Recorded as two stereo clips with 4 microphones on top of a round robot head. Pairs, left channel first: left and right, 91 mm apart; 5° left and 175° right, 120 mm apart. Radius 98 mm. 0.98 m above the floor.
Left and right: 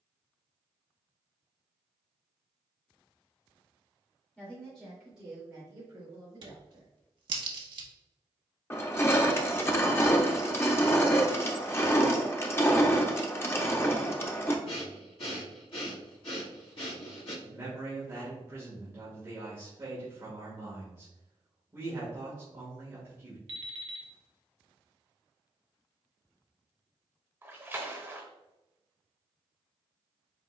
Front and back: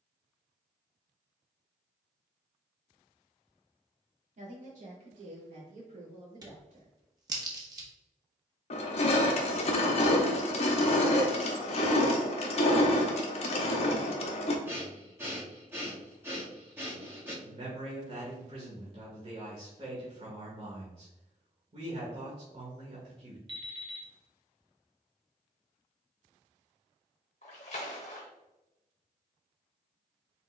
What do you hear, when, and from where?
4.4 s a woman speaking: 165° left, 1.8 m; by 6.9 s 145° right, 3 m
6.4 s a crack: 120° right, 0.8 m
8.7 s crushing: 30° left, 0.6 m
14.7 s breathing: 115° left, 1.7 m
17.4 s a man speaking: 150° right, 1.6 m
23.5 s an alarm clock: 120° right, 0.8 m
27.4 s a splash: 35° right, 0.8 m